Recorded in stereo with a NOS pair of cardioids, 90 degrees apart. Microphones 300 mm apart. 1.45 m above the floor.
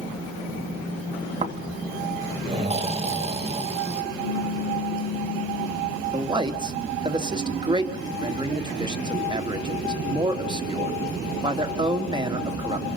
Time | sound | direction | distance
1.4 | snoring | 20° right | 1.9 m
4.2 | a pop | 65° left | 4 m
6.1 | a man speaking | 15° right | 2.5 m